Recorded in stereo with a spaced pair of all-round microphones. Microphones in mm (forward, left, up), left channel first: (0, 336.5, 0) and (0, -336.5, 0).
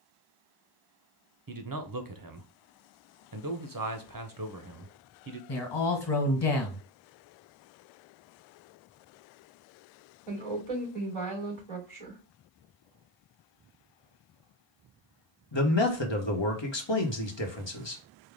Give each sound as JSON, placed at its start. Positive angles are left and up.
{"t": 1.5, "sound": "a man speaking", "side_deg": -30, "distance_m": 0.6}
{"t": 5.5, "sound": "a man speaking", "side_deg": 40, "distance_m": 1.3}
{"t": 10.3, "sound": "a woman speaking", "side_deg": -45, "distance_m": 3.0}
{"t": 15.5, "sound": "a man speaking", "side_deg": 40, "distance_m": 1.1}